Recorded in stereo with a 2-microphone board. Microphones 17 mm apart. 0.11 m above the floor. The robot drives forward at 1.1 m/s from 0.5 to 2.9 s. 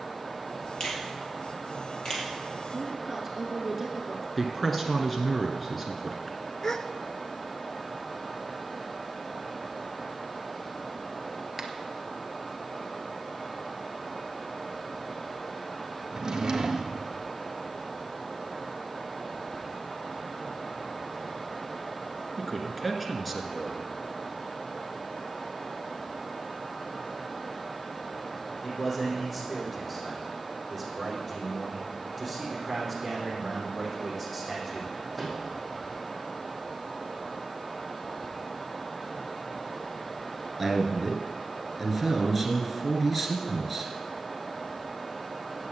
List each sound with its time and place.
0.8 s a finger snap: 45° left (ahead or behind), 2 m; by 2.2 s 30° left (ahead or behind), 3 m
2.7 s a woman speaking: 10° right (ahead or behind), 4 m
4.4 s a woman speaking: 5° left (ahead or behind), 1.1 m
6.6 s a gasp: 30° left (ahead or behind), 0.6 m
11.6 s a finger snap: 20° right (ahead or behind), 1.3 m
16.1 s a drawer: 35° right (ahead or behind), 1.2 m
22.4 s a man speaking: 5° left (ahead or behind), 1.2 m
28.6 s a man speaking: 10° left (ahead or behind), 5 m
35.1 s a microwave: 10° left (ahead or behind), 4 m
40.6 s a man speaking: 5° left (ahead or behind), 2 m